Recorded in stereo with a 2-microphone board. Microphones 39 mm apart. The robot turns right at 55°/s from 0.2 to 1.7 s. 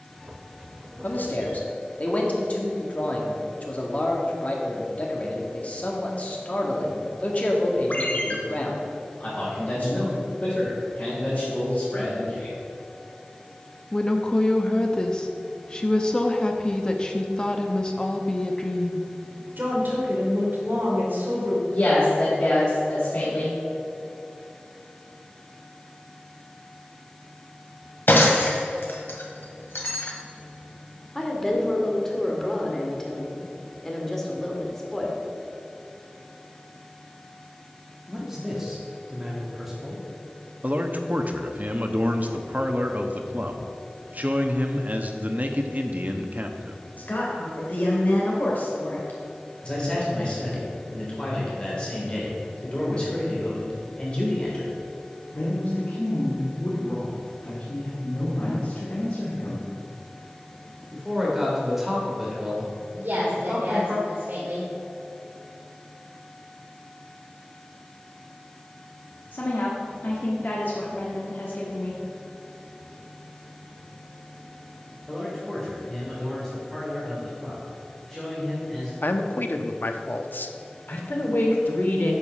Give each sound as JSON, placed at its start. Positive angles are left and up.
{"t": 1.0, "sound": "a man speaking", "azimuth_deg": 95, "distance_m": 1.7}
{"t": 7.9, "sound": "a ringtone", "side_deg": 40, "distance_m": 1.2}
{"t": 9.2, "sound": "a man speaking", "side_deg": 45, "distance_m": 3.5}
{"t": 13.9, "sound": "a woman speaking", "side_deg": 25, "distance_m": 0.7}
{"t": 19.6, "sound": "a woman speaking", "side_deg": -55, "distance_m": 2.5}
{"t": 21.7, "sound": "a woman speaking", "side_deg": 45, "distance_m": 2.5}
{"t": 28.1, "sound": "breaking glass", "side_deg": 60, "distance_m": 1.5}
{"t": 31.1, "sound": "a woman speaking", "side_deg": 15, "distance_m": 1.9}
{"t": 38.1, "sound": "a man speaking", "side_deg": -5, "distance_m": 1.8}
{"t": 40.6, "sound": "a man speaking", "side_deg": -40, "distance_m": 0.8}
{"t": 47.0, "sound": "a woman speaking", "side_deg": 50, "distance_m": 2.5}
{"t": 49.6, "sound": "a man speaking", "side_deg": 30, "distance_m": 3.0}
{"t": 55.3, "sound": "a woman speaking", "side_deg": 50, "distance_m": 2.5}
{"t": 60.9, "sound": "a man speaking", "side_deg": -5, "distance_m": 2.5}
{"t": 63.0, "sound": "a woman speaking", "side_deg": -55, "distance_m": 2.0}
{"t": 69.3, "sound": "a woman speaking", "side_deg": 55, "distance_m": 1.4}
{"t": 75.1, "sound": "a man speaking", "side_deg": 10, "distance_m": 2.5}
{"t": 79.0, "sound": "a man speaking", "side_deg": 55, "distance_m": 0.8}
{"t": 80.9, "sound": "a man speaking", "side_deg": 60, "distance_m": 1.9}